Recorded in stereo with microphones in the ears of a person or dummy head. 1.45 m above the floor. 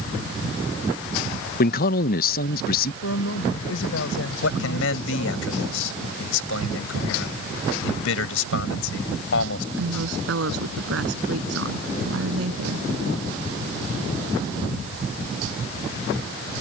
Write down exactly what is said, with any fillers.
When Connell and his sons proceed... For a moment, Isabel said... What can men be after this? He explained incoherently, in bitter despondency, almost... And those fellows with the brass plates on, why are they there?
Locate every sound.
1.6 s a man speaking: 50° left (ahead or behind)
3.0 s a woman speaking: 75° left (ahead or behind)
4.4 s a man speaking: 85° left
9.8 s a woman speaking: 75° right (ahead or behind)